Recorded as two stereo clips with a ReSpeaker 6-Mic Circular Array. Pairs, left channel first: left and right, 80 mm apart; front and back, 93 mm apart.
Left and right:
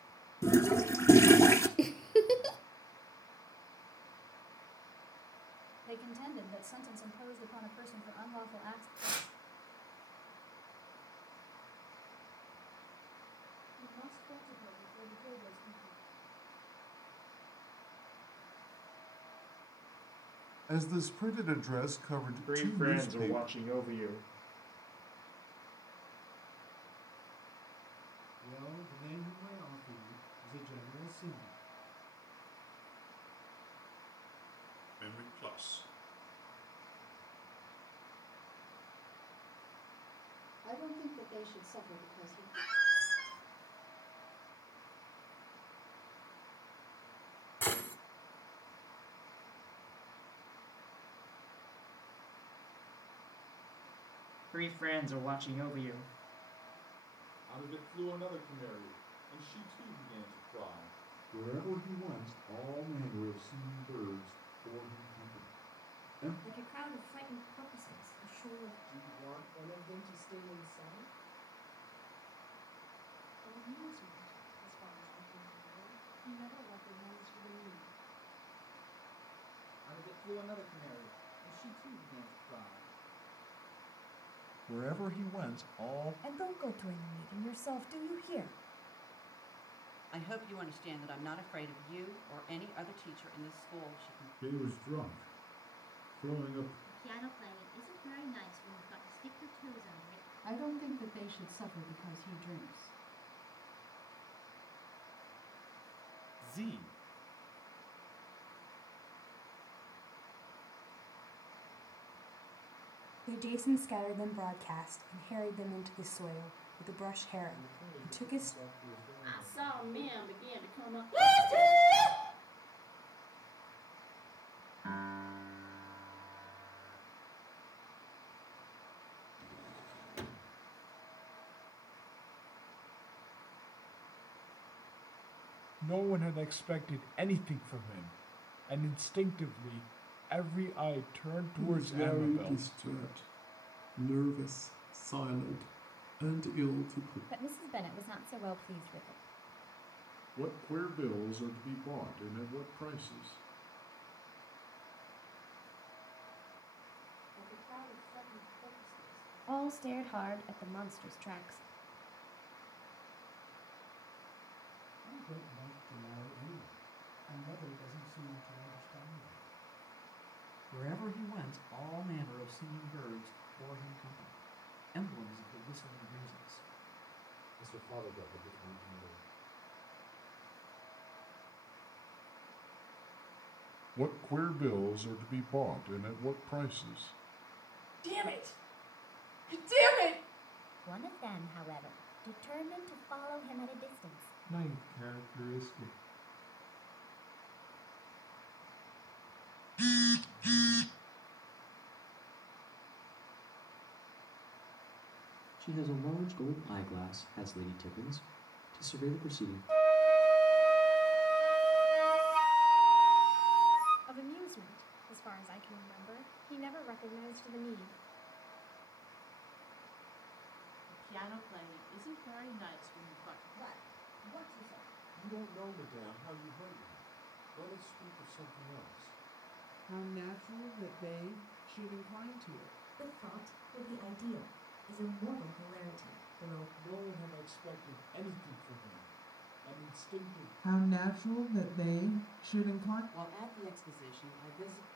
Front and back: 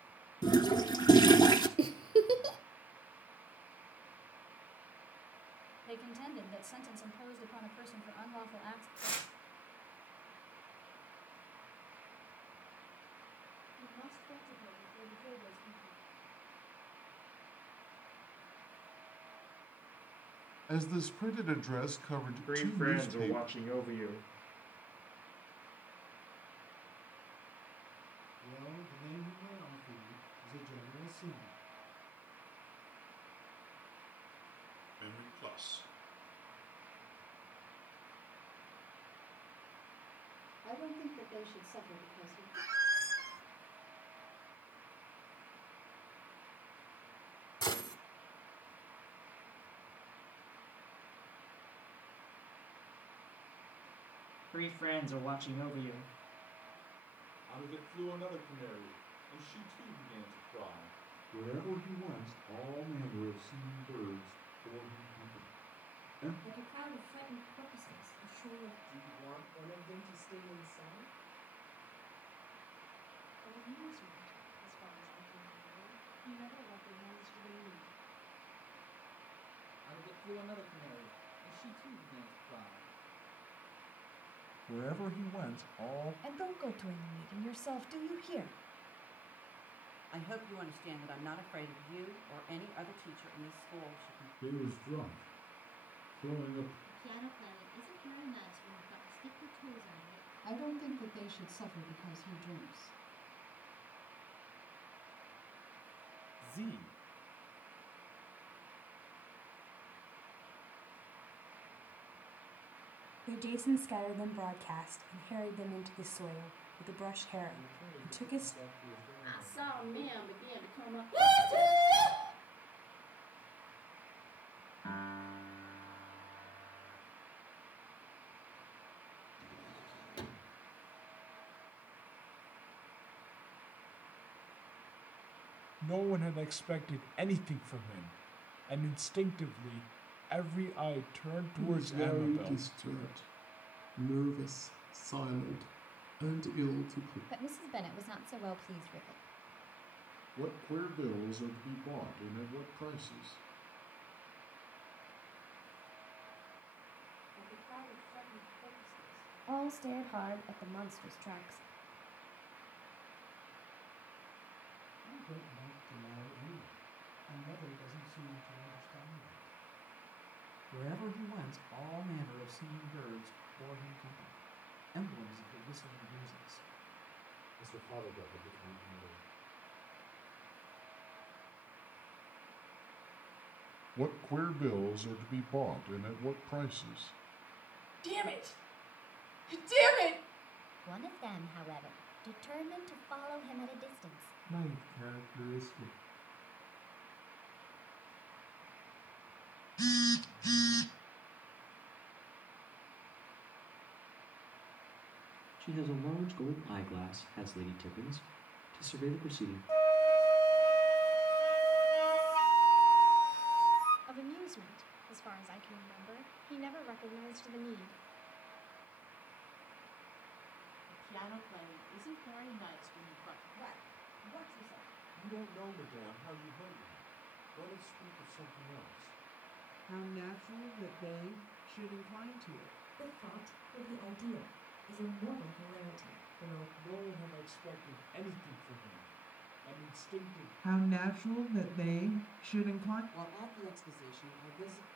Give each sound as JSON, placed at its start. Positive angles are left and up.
{"t": 0.4, "sound": "a toilet flushing", "azimuth_deg": 40, "distance_m": 1.1}
{"t": 1.8, "sound": "a giggle", "azimuth_deg": 175, "distance_m": 1.1}
{"t": 5.9, "sound": "a woman speaking", "azimuth_deg": -85, "distance_m": 1.7}
{"t": 9.0, "sound": "tearing paper", "azimuth_deg": -80, "distance_m": 4.5}
{"t": 13.8, "sound": "a woman speaking", "azimuth_deg": -60, "distance_m": 8.0}
{"t": 20.7, "sound": "a man speaking", "azimuth_deg": -70, "distance_m": 1.1}
{"t": 22.5, "sound": "a man speaking", "azimuth_deg": -75, "distance_m": 3.5}
{"t": 28.4, "sound": "a man speaking", "azimuth_deg": -40, "distance_m": 2.5}
{"t": 35.0, "sound": "a man speaking", "azimuth_deg": 150, "distance_m": 2.5}
{"t": 40.6, "sound": "a woman speaking", "azimuth_deg": -65, "distance_m": 7.0}
{"t": 42.5, "sound": "a squeak", "azimuth_deg": 165, "distance_m": 0.9}
{"t": 47.6, "sound": "a gunshot", "azimuth_deg": 30, "distance_m": 1.3}
{"t": 54.5, "sound": "a man speaking", "azimuth_deg": -50, "distance_m": 2.0}
{"t": 57.5, "sound": "a man speaking", "azimuth_deg": -95, "distance_m": 5.5}
{"t": 61.3, "sound": "a man speaking", "azimuth_deg": -95, "distance_m": 5.0}
{"t": 66.4, "sound": "a woman speaking", "azimuth_deg": 165, "distance_m": 3.0}
{"t": 68.9, "sound": "a woman speaking", "azimuth_deg": -60, "distance_m": 5.5}
{"t": 73.4, "sound": "a woman speaking", "azimuth_deg": -80, "distance_m": 8.5}
{"t": 79.8, "sound": "a man speaking", "azimuth_deg": -135, "distance_m": 3.0}
{"t": 84.7, "sound": "a man speaking", "azimuth_deg": -10, "distance_m": 1.1}
{"t": 86.2, "sound": "a woman speaking", "azimuth_deg": 75, "distance_m": 1.1}
{"t": 90.1, "sound": "a woman speaking", "azimuth_deg": 160, "distance_m": 1.5}
{"t": 94.4, "sound": "a man speaking", "azimuth_deg": -30, "distance_m": 2.5}
{"t": 96.9, "sound": "a woman speaking", "azimuth_deg": 170, "distance_m": 3.5}
{"t": 100.4, "sound": "a woman speaking", "azimuth_deg": -25, "distance_m": 2.5}
{"t": 106.4, "sound": "a man speaking", "azimuth_deg": 5, "distance_m": 1.0}
{"t": 113.3, "sound": "a woman speaking", "azimuth_deg": -125, "distance_m": 1.5}
{"t": 117.5, "sound": "a man speaking", "azimuth_deg": -70, "distance_m": 8.0}
{"t": 119.2, "sound": "a woman speaking", "azimuth_deg": -55, "distance_m": 3.5}
{"t": 121.1, "sound": "a scream", "azimuth_deg": 165, "distance_m": 2.5}
{"t": 124.8, "sound": "a piano", "azimuth_deg": -45, "distance_m": 3.5}
{"t": 129.4, "sound": "a drawer", "azimuth_deg": -35, "distance_m": 1.6}
{"t": 135.8, "sound": "a man speaking", "azimuth_deg": -100, "distance_m": 0.9}
{"t": 141.6, "sound": "a woman speaking", "azimuth_deg": -135, "distance_m": 1.9}
{"t": 147.3, "sound": "a woman speaking", "azimuth_deg": -105, "distance_m": 1.0}
{"t": 150.4, "sound": "a man speaking", "azimuth_deg": -160, "distance_m": 3.0}
{"t": 157.4, "sound": "a woman speaking", "azimuth_deg": -80, "distance_m": 8.5}
{"t": 159.5, "sound": "a woman speaking", "azimuth_deg": -170, "distance_m": 1.1}
{"t": 165.0, "sound": "a man speaking", "azimuth_deg": -50, "distance_m": 3.5}
{"t": 170.7, "sound": "a man speaking", "azimuth_deg": 155, "distance_m": 2.0}
{"t": 177.6, "sound": "a man speaking", "azimuth_deg": -70, "distance_m": 9.0}
{"t": 184.0, "sound": "a man speaking", "azimuth_deg": -125, "distance_m": 1.0}
{"t": 188.0, "sound": "a shout", "azimuth_deg": -90, "distance_m": 1.7}
{"t": 190.9, "sound": "a woman speaking", "azimuth_deg": 95, "distance_m": 1.1}
{"t": 194.5, "sound": "a man speaking", "azimuth_deg": 145, "distance_m": 1.9}
{"t": 199.8, "sound": "a phone buzzing", "azimuth_deg": 35, "distance_m": 0.8}
{"t": 205.6, "sound": "a man speaking", "azimuth_deg": 105, "distance_m": 2.0}
{"t": 209.7, "sound": "a flute", "azimuth_deg": -15, "distance_m": 1.3}
{"t": 214.1, "sound": "a woman speaking", "azimuth_deg": 110, "distance_m": 0.9}
{"t": 220.9, "sound": "a woman speaking", "azimuth_deg": -50, "distance_m": 2.0}
{"t": 223.6, "sound": "a woman speaking", "azimuth_deg": -60, "distance_m": 8.0}
{"t": 225.2, "sound": "a man speaking", "azimuth_deg": -65, "distance_m": 8.0}
{"t": 229.9, "sound": "a woman speaking", "azimuth_deg": -80, "distance_m": 2.0}
{"t": 233.0, "sound": "a woman speaking", "azimuth_deg": -45, "distance_m": 3.5}
{"t": 236.8, "sound": "a man speaking", "azimuth_deg": -80, "distance_m": 4.5}
{"t": 240.6, "sound": "a woman speaking", "azimuth_deg": 80, "distance_m": 2.0}
{"t": 243.1, "sound": "a woman speaking", "azimuth_deg": -20, "distance_m": 1.7}